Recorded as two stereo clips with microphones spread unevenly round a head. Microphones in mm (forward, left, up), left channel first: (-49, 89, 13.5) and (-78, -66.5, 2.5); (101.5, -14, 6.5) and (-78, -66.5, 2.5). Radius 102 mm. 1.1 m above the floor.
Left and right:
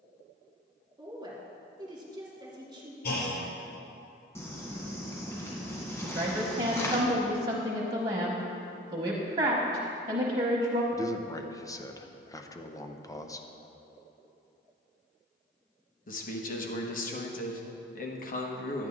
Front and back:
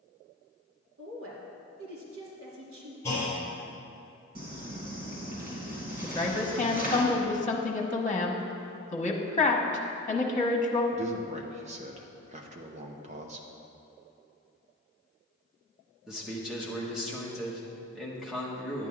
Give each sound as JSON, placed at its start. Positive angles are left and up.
{"t": 1.0, "sound": "a woman speaking", "azimuth_deg": -165, "distance_m": 3.0}
{"t": 3.0, "sound": "a clunk", "azimuth_deg": 95, "distance_m": 3.5}
{"t": 4.3, "sound": "crumpling", "azimuth_deg": 150, "distance_m": 2.0}
{"t": 6.0, "sound": "a woman speaking", "azimuth_deg": -45, "distance_m": 1.0}
{"t": 10.9, "sound": "a man speaking", "azimuth_deg": 150, "distance_m": 0.9}
{"t": 16.1, "sound": "a man speaking", "azimuth_deg": 110, "distance_m": 1.4}